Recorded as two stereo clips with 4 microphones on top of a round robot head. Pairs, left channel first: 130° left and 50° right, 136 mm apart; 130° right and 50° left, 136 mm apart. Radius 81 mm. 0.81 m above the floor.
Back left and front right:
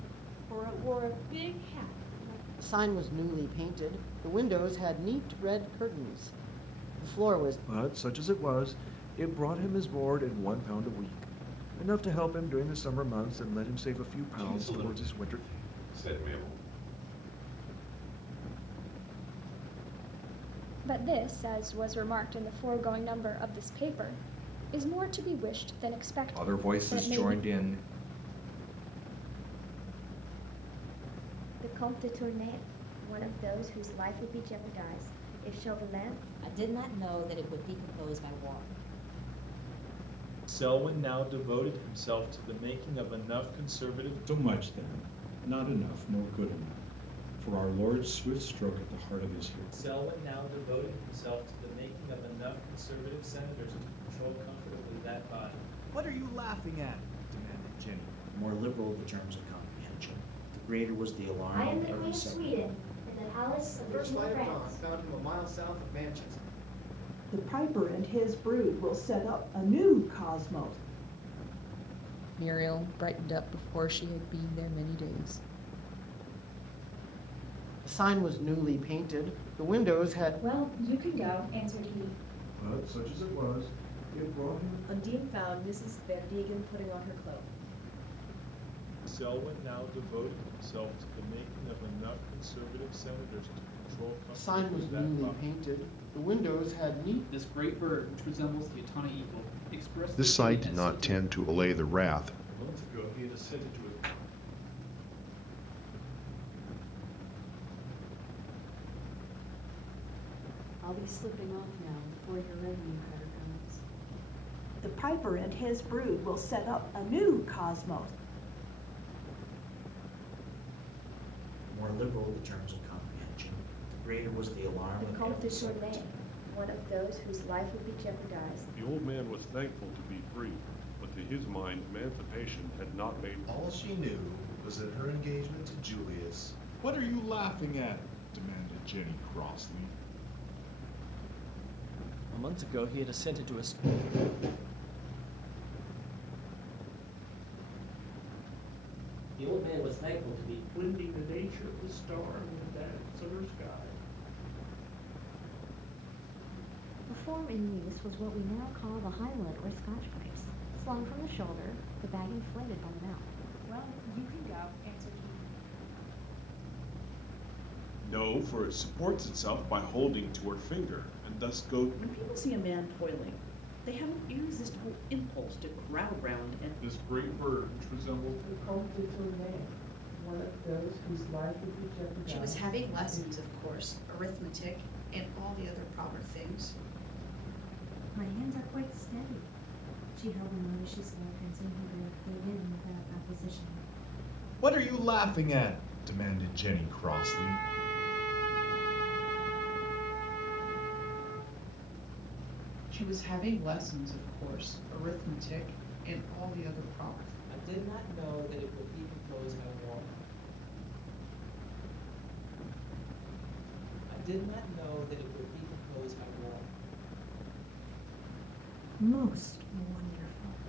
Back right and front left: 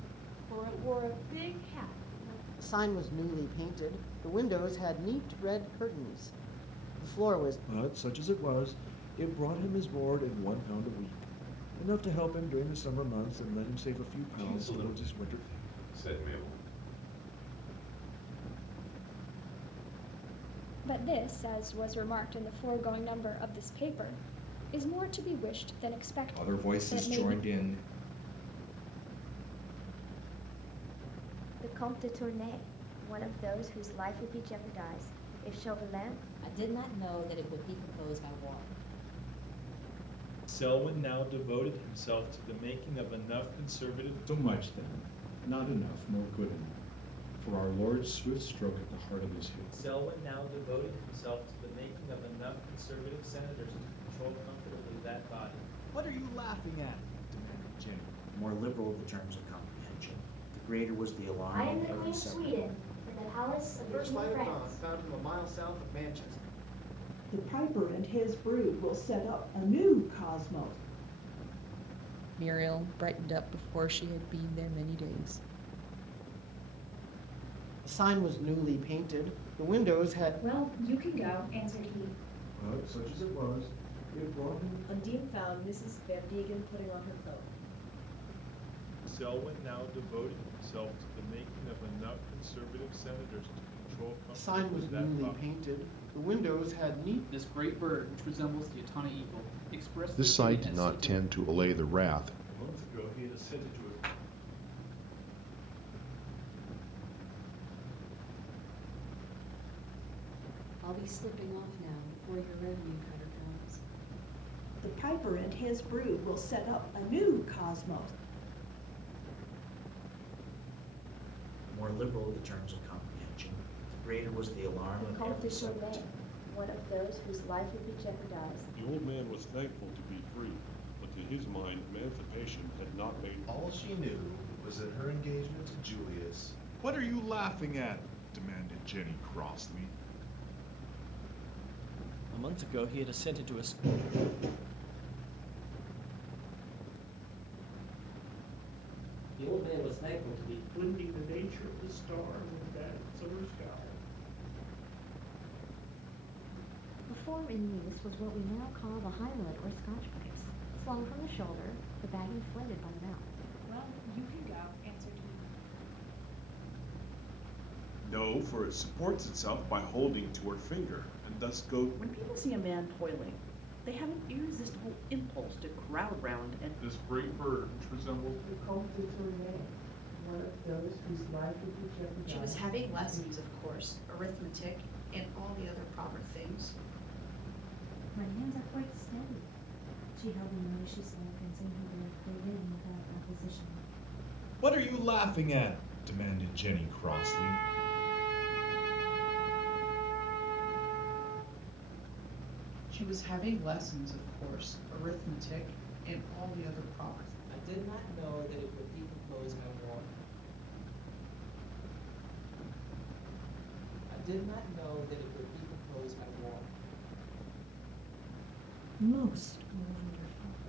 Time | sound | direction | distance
0.5 | a woman speaking | 20° left | 1.2 m
2.6 | a man speaking | 85° right | 0.7 m
7.7 | a man speaking | 145° right | 0.7 m
14.4 | a man speaking | 90° right | 4 m
20.9 | a woman speaking | 95° right | 0.7 m
26.4 | a man speaking | 125° right | 1.0 m
31.6 | a woman speaking | 40° right | 1.0 m
36.4 | a woman speaking | 85° right | 1.2 m
40.5 | a man speaking | 105° right | 1.3 m
44.3 | a man speaking | 85° right | 1.5 m
49.7 | a man speaking | 50° right | 4 m
55.9 | a man speaking | 100° right | 0.7 m
58.3 | a man speaking | 60° right | 1.7 m
61.5 | a woman speaking | 25° right | 2.5 m
63.8 | a man speaking | 35° right | 3.5 m
67.3 | a woman speaking | 125° right | 1.5 m
72.4 | a woman speaking | 80° left | 0.5 m
77.8 | a man speaking | 30° left | 1.1 m
80.4 | a woman speaking | 110° right | 4 m
82.5 | a man speaking | 60° right | 3 m
84.9 | a woman speaking | 90° right | 1.5 m
89.1 | a man speaking | 25° right | 1.2 m
94.3 | a man speaking | 80° left | 1.7 m
97.3 | a man speaking | 100° left | 1.9 m
100.2 | a man speaking | 45° left | 0.6 m
102.5 | a man speaking | 55° right | 5 m
104.0 | a clap | 45° right | 5.5 m
110.8 | a woman speaking | 25° left | 2.5 m
114.8 | a woman speaking | 155° right | 1.5 m
121.7 | a man speaking | 40° right | 3 m
125.0 | a woman speaking | 75° right | 1.2 m
128.8 | a man speaking | 155° right | 1.0 m
133.5 | a man speaking | 50° right | 3.5 m
136.8 | a man speaking | 145° left | 1.1 m
142.3 | a man speaking | 5° left | 0.6 m
143.8 | crumpling | 25° left | 4 m
149.4 | a man speaking | 85° right | 2.5 m
150.7 | a man speaking | 10° left | 4.5 m
157.1 | a woman speaking | 90° right | 0.9 m
163.7 | a woman speaking | 20° left | 1.9 m
168.0 | a man speaking | 175° left | 1.1 m
172.0 | a woman speaking | 125° left | 1.3 m
176.8 | a man speaking | 35° right | 2.5 m
178.4 | a woman speaking | 20° left | 4 m
182.3 | a woman speaking | 30° right | 2.5 m
188.1 | a woman speaking | 60° right | 4 m
194.6 | a man speaking | 170° right | 1.3 m
197.1 | a trumpet | 40° right | 5 m
202.9 | a woman speaking | 20° right | 4 m
207.5 | a woman speaking | 5° left | 3 m
214.1 | a woman speaking | 10° right | 2 m
219.0 | a woman speaking | 20° left | 1.5 m